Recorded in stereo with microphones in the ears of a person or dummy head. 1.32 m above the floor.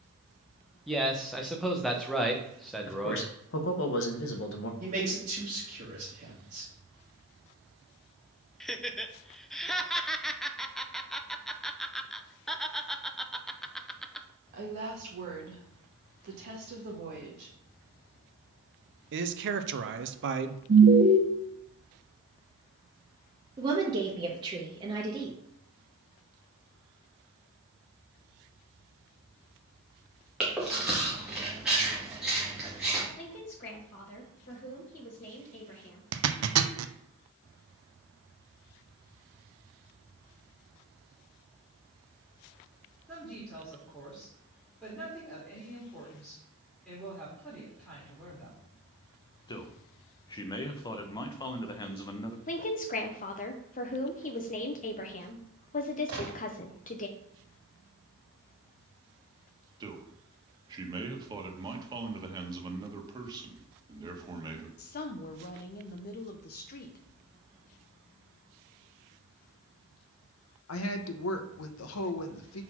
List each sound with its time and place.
0.9 s a man speaking: 5° left (ahead or behind), 0.9 m
2.9 s a man speaking: 70° left (ahead or behind), 1.1 m
4.8 s a man speaking: 30° right (ahead or behind), 2 m
8.6 s laughter: centre (ahead or behind), 0.7 m
14.5 s a woman speaking: 45° right (ahead or behind), 1.7 m
19.1 s a man speaking: 55° right (ahead or behind), 0.7 m
20.7 s an alarm: 45° right (ahead or behind), 1.1 m
23.6 s a woman speaking: 25° right (ahead or behind), 1.0 m
30.4 s chewing: centre (ahead or behind), 2 m
33.2 s a woman speaking: 40° left (ahead or behind), 1.6 m
36.1 s a zipper: 80° right, 0.6 m
43.1 s a woman speaking: 5° left (ahead or behind), 2.5 m
49.5 s a man speaking: 25° left (ahead or behind), 0.8 m
52.5 s a woman speaking: 45° left (ahead or behind), 0.8 m
56.1 s a gunshot: 75° right (ahead or behind), 2.5 m
59.8 s a man speaking: 25° right (ahead or behind), 1.1 m
64.8 s a woman speaking: 50° left (ahead or behind), 0.8 m
70.7 s a woman speaking: 80° left, 0.8 m